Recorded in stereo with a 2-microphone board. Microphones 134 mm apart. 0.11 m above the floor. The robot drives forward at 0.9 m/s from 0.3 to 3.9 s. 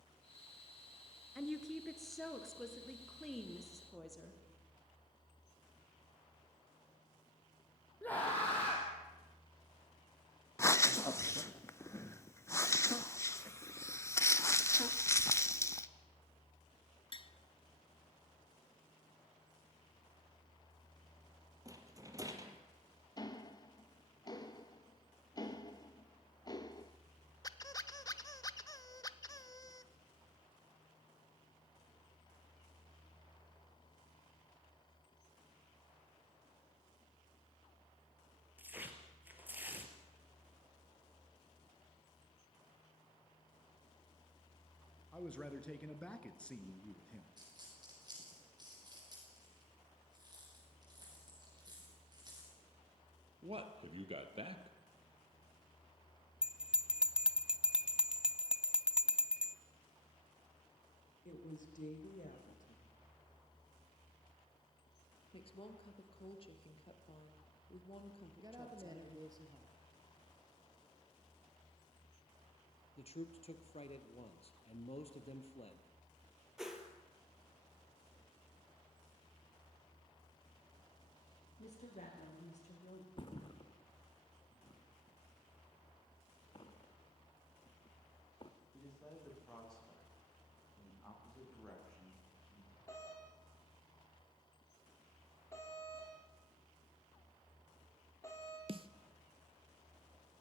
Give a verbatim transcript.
And you keep it so exquisitely clean, Missus Poyser. I was rather taken aback at seeing you with him. What have you got back? It was Davy Appleton. Makes one cup of cold chicken cut fine with one cup of chopped salad. The troops took fright at once, and most of them fled. Mister Rattle and Mister William. We decided to prospect in the opposite direction.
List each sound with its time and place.
1.4 s a woman speaking: centre (ahead or behind), 1.7 m
8.0 s a scream: 10° left (ahead or behind), 4.5 m
10.6 s breathing: 20° left (ahead or behind), 0.7 m
17.1 s tapping: 40° left (ahead or behind), 0.9 m
21.6 s a rattle: 25° right (ahead or behind), 2 m
23.2 s ticking: 30° left (ahead or behind), 1.1 m
27.4 s a squeak: 25° left (ahead or behind), 0.8 m
38.6 s tearing paper: 15° right (ahead or behind), 2.5 m
45.1 s a man speaking: 10° left (ahead or behind), 1.8 m
47.4 s a dropped coin: 30° right (ahead or behind), 5.5 m
53.4 s a man speaking: 45° right (ahead or behind), 1.7 m
56.4 s a bell: 5° right (ahead or behind), 0.6 m
61.2 s a woman speaking: 75° left (ahead or behind), 5 m
65.3 s a woman speaking: 45° left (ahead or behind), 2.5 m
68.4 s a man speaking: 30° right (ahead or behind), 2 m
73.0 s a man speaking: 50° left (ahead or behind), 2.0 m
76.6 s a whoosh: 5° right (ahead or behind), 2.5 m
81.6 s a woman speaking: 55° left (ahead or behind), 8 m
83.2 s a thud: 40° left (ahead or behind), 2 m
88.7 s a man speaking: 5° left (ahead or behind), 7 m
92.9 s a doorbell: 20° left (ahead or behind), 4.5 m
98.7 s a snare drum: 45° right (ahead or behind), 1.0 m